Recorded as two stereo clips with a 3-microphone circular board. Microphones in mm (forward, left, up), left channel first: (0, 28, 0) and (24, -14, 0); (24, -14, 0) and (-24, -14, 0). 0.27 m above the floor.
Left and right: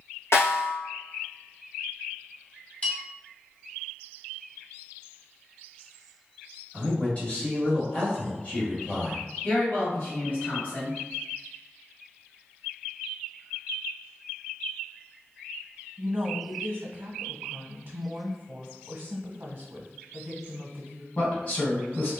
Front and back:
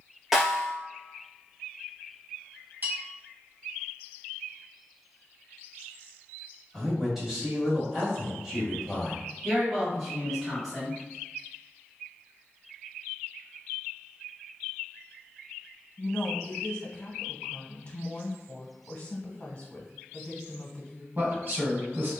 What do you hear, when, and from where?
0.3 s a snare drum: 95° left, 1.4 m
2.8 s a bell: 170° left, 1.6 m
6.7 s a man speaking: 100° left, 1.4 m
9.4 s a woman speaking: 85° left, 1.9 m
16.0 s a woman speaking: 40° right, 1.3 m
21.1 s a man speaking: 165° left, 1.8 m